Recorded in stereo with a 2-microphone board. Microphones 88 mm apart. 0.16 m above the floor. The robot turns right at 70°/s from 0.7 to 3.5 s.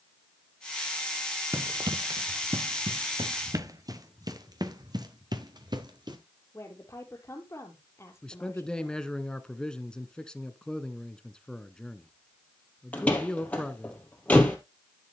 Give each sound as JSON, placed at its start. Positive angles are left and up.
{"t": 1.5, "sound": "running footsteps", "side_deg": -35, "distance_m": 1.0}
{"t": 6.5, "sound": "a woman speaking", "side_deg": 30, "distance_m": 4.0}
{"t": 8.2, "sound": "a man speaking", "side_deg": 10, "distance_m": 1.3}
{"t": 12.9, "sound": "a door slam", "side_deg": 15, "distance_m": 3.5}